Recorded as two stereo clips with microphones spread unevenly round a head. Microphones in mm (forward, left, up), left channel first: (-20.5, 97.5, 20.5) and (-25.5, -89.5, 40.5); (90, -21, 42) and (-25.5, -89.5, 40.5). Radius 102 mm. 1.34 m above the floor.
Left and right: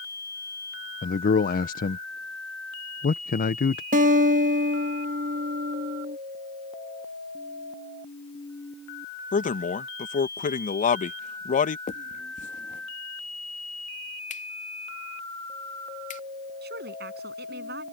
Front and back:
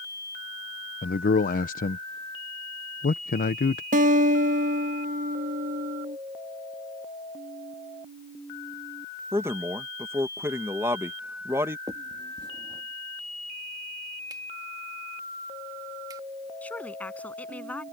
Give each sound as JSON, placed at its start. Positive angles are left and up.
{"t": 1.0, "sound": "a man speaking", "azimuth_deg": 45}
{"t": 3.9, "sound": "a guitar", "azimuth_deg": -130}
{"t": 9.3, "sound": "a man speaking", "azimuth_deg": 135}
{"t": 11.9, "sound": "a finger snap", "azimuth_deg": 140}
{"t": 16.6, "sound": "a woman speaking", "azimuth_deg": -50}